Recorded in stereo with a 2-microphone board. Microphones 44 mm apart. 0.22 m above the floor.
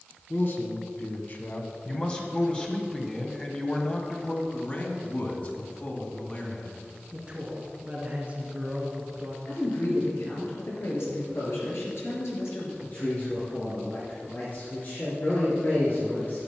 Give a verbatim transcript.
Wilson, dear chap, you must go to sleep again, and you are not to go to the Red Woods the full of malaria. Retort by the handsome girl with the book. I agree with the Count. With the greatest composure, she turned to Mister The trees were full of electric lights which shed brilliant rays over the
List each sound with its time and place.
0.3 s a man speaking: 50° left (ahead or behind), 1.4 m
1.9 s a man speaking: 25° left (ahead or behind), 1.2 m
4.5 s a man speaking: 40° left (ahead or behind), 2 m
7.1 s a man speaking: 25° right (ahead or behind), 2.5 m
9.5 s a woman speaking: 65° left (ahead or behind), 4 m
12.8 s a man speaking: 45° left (ahead or behind), 3 m